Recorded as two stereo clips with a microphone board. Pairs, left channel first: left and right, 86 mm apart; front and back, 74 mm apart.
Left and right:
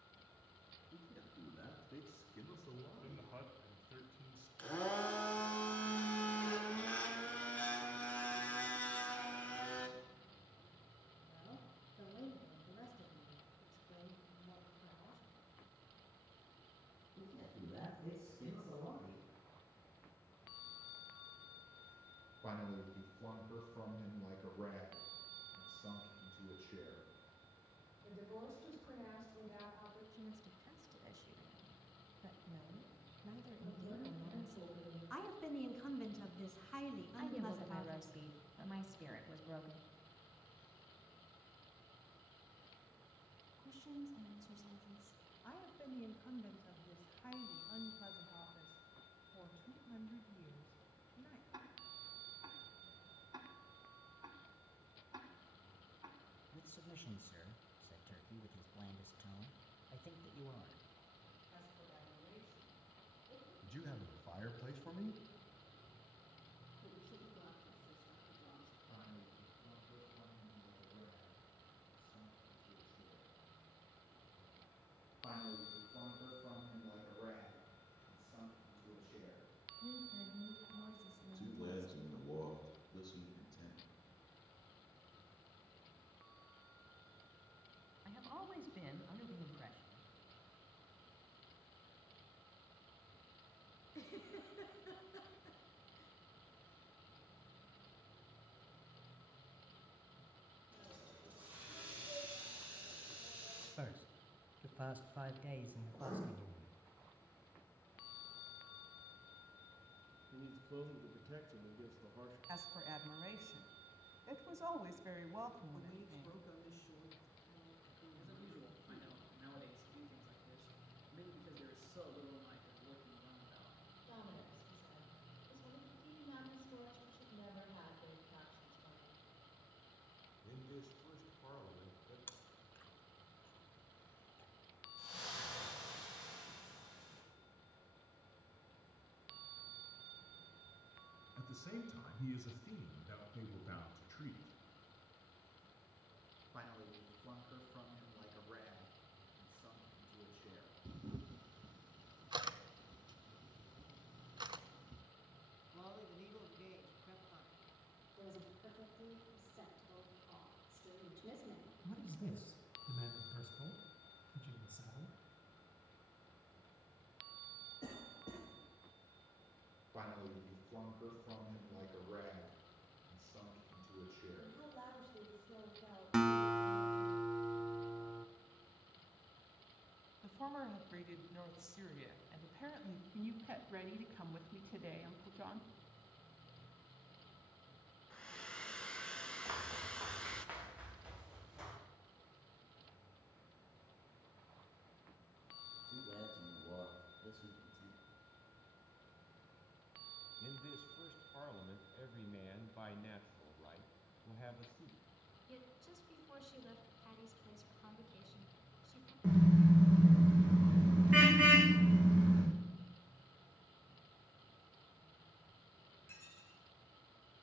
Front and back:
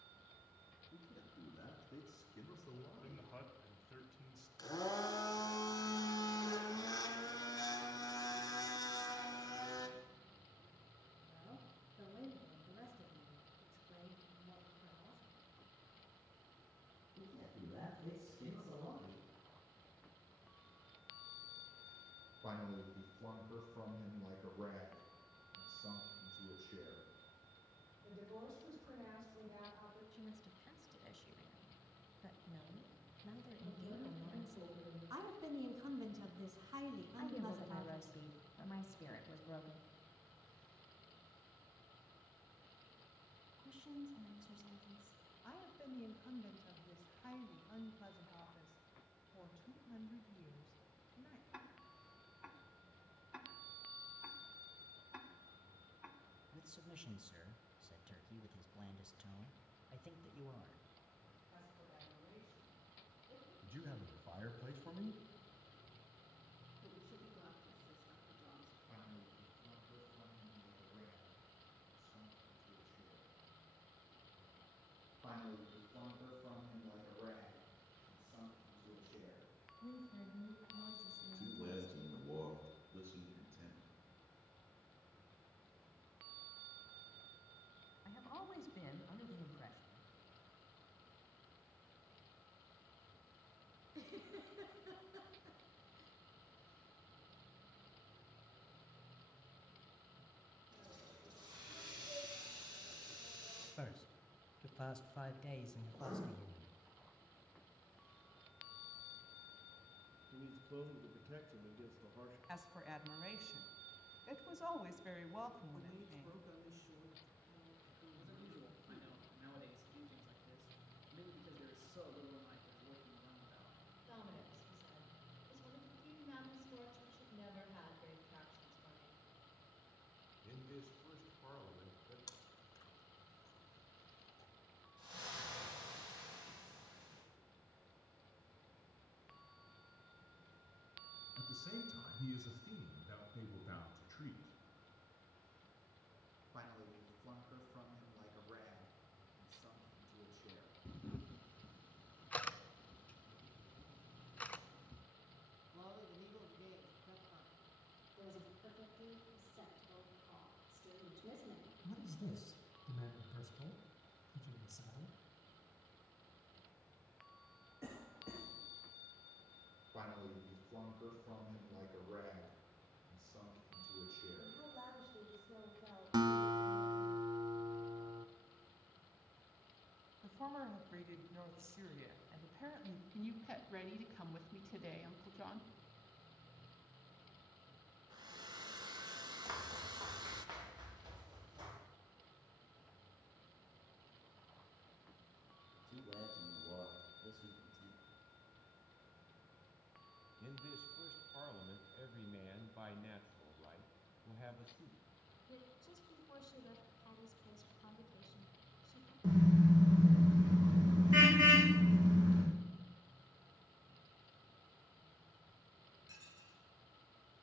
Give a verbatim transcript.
We can't do that. They'd skin us alive. In the hut and thirteen Well, then wait a minute, the rest of you. Explain what we're asking. We can't do that. They'd skin us alive. Finally, he flung her from him like a rag and sunk into a chair. The divorce was pronounced without opportunity. She must have passed it as she ran. But no, neither in gate nor in secret. I have been the incumbent of this highly unpleasant I give over my roast beef, but my spirit was broken. Questions and exercises. I have been the incumbent of this highly unpleasant office for two hundred years tonight. With submission, sir, said Turkey with his blandest tone, I think that you are. As for evaluation. Did you have a fireplace for me? But we should have got this, says Doctor Johnson. Finally, he flung her from him like a rag and sunk into a chair. Finally, he flung her from him like a rag and sunk into a chair. Winfred moved noiselessly. Two lads in the wall listened intently. I have always been under the impression. First, the past five days in the foster unit. He needs clothing to protect him against the harsh. As for admiration, it was always very welcome when it came. Broke on this short. It's unusual to find out nowadays paintings like this, mainly because there is so little in life that's worth being wrong about. Dominic, he said, was one of the few manuscripts which had never had great captions from it. In his first parliament, that at the same time, he is a theme that they were bound to treat. Finally, he flung her from him like a rag and sunk into a chair. Laurie, the needle of game, prep time. There was a perfectly perceptible pause during which Miss May. What is this? demanded Percival, pitching the saddle. Finally, he flung her from him like a rag and sunk into a chair. And how lavishly the snow fell. The former have raided North Syria, and apparently... Can you get ready to come with me today, Uncle John? Two lads in the walk listened intently. In this first parliament, every man, by natural right, will have a seat. Yet, just before she left Patty's place for convocation, she kept...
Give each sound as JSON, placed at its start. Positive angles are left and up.
{"t": 0.9, "sound": "a man speaking", "azimuth_deg": 5, "distance_m": 1.8}
{"t": 3.0, "sound": "a man speaking", "azimuth_deg": -90, "distance_m": 1.4}
{"t": 4.6, "sound": "a blender", "azimuth_deg": 20, "distance_m": 2.0}
{"t": 11.3, "sound": "a woman speaking", "azimuth_deg": 130, "distance_m": 3.0}
{"t": 17.2, "sound": "a man speaking", "azimuth_deg": -140, "distance_m": 6.0}
{"t": 22.4, "sound": "a man speaking", "azimuth_deg": 155, "distance_m": 4.5}
{"t": 28.0, "sound": "a woman speaking", "azimuth_deg": -150, "distance_m": 6.5}
{"t": 30.1, "sound": "a woman speaking", "azimuth_deg": -90, "distance_m": 1.4}
{"t": 33.6, "sound": "a woman speaking", "azimuth_deg": 165, "distance_m": 6.5}
{"t": 35.1, "sound": "a woman speaking", "azimuth_deg": 175, "distance_m": 1.9}
{"t": 37.2, "sound": "a woman speaking", "azimuth_deg": -10, "distance_m": 1.6}
{"t": 43.6, "sound": "a woman speaking", "azimuth_deg": -110, "distance_m": 1.8}
{"t": 45.4, "sound": "a woman speaking", "azimuth_deg": 55, "distance_m": 1.0}
{"t": 51.5, "sound": "ticking", "azimuth_deg": -105, "distance_m": 1.3}
{"t": 56.5, "sound": "a man speaking", "azimuth_deg": 120, "distance_m": 1.1}
{"t": 61.5, "sound": "a woman speaking", "azimuth_deg": -165, "distance_m": 7.5}
{"t": 63.6, "sound": "a man speaking", "azimuth_deg": 165, "distance_m": 1.3}
{"t": 66.8, "sound": "a woman speaking", "azimuth_deg": 105, "distance_m": 4.0}
{"t": 68.9, "sound": "a man speaking", "azimuth_deg": 90, "distance_m": 4.5}
{"t": 75.2, "sound": "a man speaking", "azimuth_deg": 180, "distance_m": 6.0}
{"t": 79.8, "sound": "a woman speaking", "azimuth_deg": -40, "distance_m": 2.0}
{"t": 81.2, "sound": "a man speaking", "azimuth_deg": 125, "distance_m": 4.0}
{"t": 88.0, "sound": "a man speaking", "azimuth_deg": -25, "distance_m": 1.3}
{"t": 94.0, "sound": "a giggle", "azimuth_deg": 145, "distance_m": 2.0}
{"t": 100.7, "sound": "a hiss", "azimuth_deg": -160, "distance_m": 4.0}
{"t": 103.8, "sound": "a man speaking", "azimuth_deg": -65, "distance_m": 1.0}
{"t": 105.9, "sound": "writing", "azimuth_deg": -145, "distance_m": 4.5}
{"t": 110.3, "sound": "a man speaking", "azimuth_deg": -135, "distance_m": 1.9}
{"t": 112.5, "sound": "a woman speaking", "azimuth_deg": -100, "distance_m": 1.1}
{"t": 115.7, "sound": "a man speaking", "azimuth_deg": 140, "distance_m": 2.5}
{"t": 118.2, "sound": "a man speaking", "azimuth_deg": -145, "distance_m": 3.0}
{"t": 124.1, "sound": "a woman speaking", "azimuth_deg": 95, "distance_m": 4.0}
{"t": 130.4, "sound": "a man speaking", "azimuth_deg": 75, "distance_m": 2.5}
{"t": 132.3, "sound": "chewing", "azimuth_deg": 25, "distance_m": 0.7}
{"t": 135.0, "sound": "a splash", "azimuth_deg": -175, "distance_m": 6.0}
{"t": 141.4, "sound": "a man speaking", "azimuth_deg": 40, "distance_m": 2.0}
{"t": 146.5, "sound": "a man speaking", "azimuth_deg": -160, "distance_m": 2.5}
{"t": 150.8, "sound": "a camera shutter", "azimuth_deg": -70, "distance_m": 0.6}
{"t": 155.7, "sound": "a man speaking", "azimuth_deg": -175, "distance_m": 1.7}
{"t": 158.2, "sound": "a woman speaking", "azimuth_deg": -150, "distance_m": 5.5}
{"t": 161.8, "sound": "a man speaking", "azimuth_deg": 20, "distance_m": 2.0}
{"t": 167.8, "sound": "a cough", "azimuth_deg": 125, "distance_m": 4.5}
{"t": 169.9, "sound": "a man speaking", "azimuth_deg": -145, "distance_m": 4.5}
{"t": 174.4, "sound": "a woman speaking", "azimuth_deg": 155, "distance_m": 7.0}
{"t": 176.1, "sound": "a guitar", "azimuth_deg": -170, "distance_m": 0.6}
{"t": 180.2, "sound": "a woman speaking", "azimuth_deg": -170, "distance_m": 1.3}
{"t": 183.1, "sound": "a woman speaking", "azimuth_deg": -70, "distance_m": 1.0}
{"t": 188.1, "sound": "a hair dryer", "azimuth_deg": 170, "distance_m": 0.6}
{"t": 189.4, "sound": "footsteps", "azimuth_deg": -145, "distance_m": 3.0}
{"t": 195.7, "sound": "a man speaking", "azimuth_deg": 155, "distance_m": 5.5}
{"t": 200.4, "sound": "a man speaking", "azimuth_deg": 140, "distance_m": 1.0}
{"t": 205.5, "sound": "a woman speaking", "azimuth_deg": 0, "distance_m": 2.0}
{"t": 209.2, "sound": "a car horn", "azimuth_deg": -165, "distance_m": 6.0}
{"t": 216.1, "sound": "dishes clattering", "azimuth_deg": 150, "distance_m": 2.5}